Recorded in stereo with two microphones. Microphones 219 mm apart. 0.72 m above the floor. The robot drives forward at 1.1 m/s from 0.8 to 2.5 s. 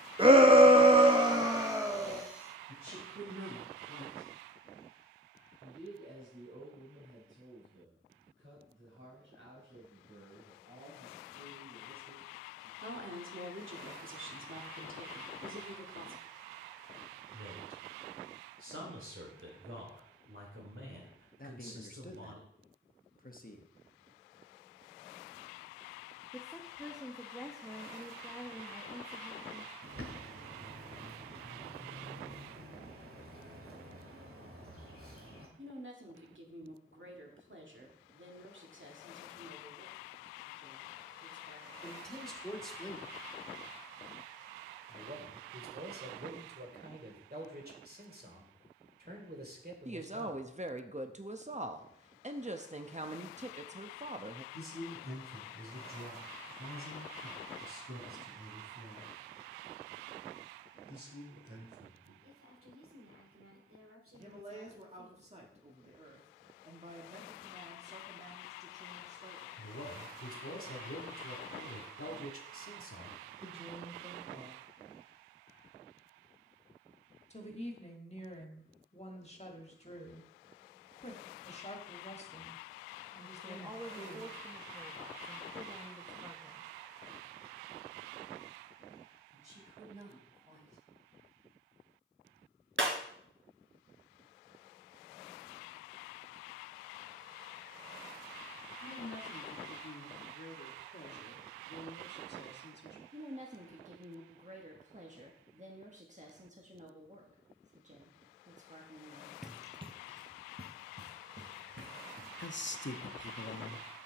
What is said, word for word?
Did as the old woman had told him, cut the heart out of the bird, all had free listen. No ends more rigid requisitions might have been taken, was it even possible? Note. Some assert that God, like a man, that consists of body. Proceed. Did such persons address her in any flattering or insignificant? You know, nothing could give me more greater pleasure than your success in such a noble work. Intense word splendid. However, his voice had risen to a kind of eldritch sing-song, turned with a skeptical. He is always very good to us all. And just think how many tickets her father had. This little infant is the draw, rising up distressed to overflow. This little infant. If after using the argument, the eruption. The Himalayas were out of sight over the earth, and by a mental command, Sokka managed to change slowly. However, his voice had risen to a kind of eldritch sing-song, enjoying the phone till the evening nearing, one the shutters drew. Quick, a sharper rustling, and his name already awoke from the paradox and put on the target. She could not quite. You know nothing could give me greater pleasure than your success in such a. You know nothing could give me greater pleasure than your success in such a noble work, said Jen, with sparkling eyes. How stupid people are.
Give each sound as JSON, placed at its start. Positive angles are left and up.
{"t": 0.2, "sound": "a shout", "side_deg": -25, "distance_m": 0.6}
{"t": 2.7, "sound": "a woman speaking", "side_deg": -70, "distance_m": 3.5}
{"t": 5.6, "sound": "a man speaking", "side_deg": -60, "distance_m": 4.0}
{"t": 10.6, "sound": "a man speaking", "side_deg": -45, "distance_m": 5.0}
{"t": 12.8, "sound": "a woman speaking", "side_deg": -65, "distance_m": 2.0}
{"t": 17.3, "sound": "a man speaking", "side_deg": -60, "distance_m": 2.0}
{"t": 21.4, "sound": "a man speaking", "side_deg": 40, "distance_m": 1.0}
{"t": 26.3, "sound": "a woman speaking", "side_deg": -5, "distance_m": 0.9}
{"t": 29.8, "sound": "a bird", "side_deg": -70, "distance_m": 1.6}
{"t": 35.6, "sound": "a woman speaking", "side_deg": -60, "distance_m": 1.8}
{"t": 41.8, "sound": "a man speaking", "side_deg": 0, "distance_m": 1.7}
{"t": 44.9, "sound": "a man speaking", "side_deg": -45, "distance_m": 2.0}
{"t": 49.9, "sound": "a woman speaking", "side_deg": -30, "distance_m": 0.6}
{"t": 54.5, "sound": "a man speaking", "side_deg": -70, "distance_m": 5.5}
{"t": 60.9, "sound": "a man speaking", "side_deg": -75, "distance_m": 2.5}
{"t": 62.2, "sound": "a woman speaking", "side_deg": -70, "distance_m": 2.5}
{"t": 64.1, "sound": "a man speaking", "side_deg": -30, "distance_m": 1.5}
{"t": 69.6, "sound": "a man speaking", "side_deg": 70, "distance_m": 1.7}
{"t": 73.4, "sound": "a man speaking", "side_deg": -25, "distance_m": 1.9}
{"t": 77.3, "sound": "a woman speaking", "side_deg": 30, "distance_m": 1.5}
{"t": 83.4, "sound": "a woman speaking", "side_deg": -15, "distance_m": 1.0}
{"t": 89.3, "sound": "a woman speaking", "side_deg": -30, "distance_m": 5.0}
{"t": 92.8, "sound": "breaking glass", "side_deg": -60, "distance_m": 1.5}
{"t": 98.8, "sound": "a woman speaking", "side_deg": 50, "distance_m": 1.4}
{"t": 103.1, "sound": "a woman speaking", "side_deg": -35, "distance_m": 1.2}
{"t": 109.4, "sound": "running footsteps", "side_deg": 0, "distance_m": 0.9}
{"t": 112.4, "sound": "a man speaking", "side_deg": 55, "distance_m": 0.7}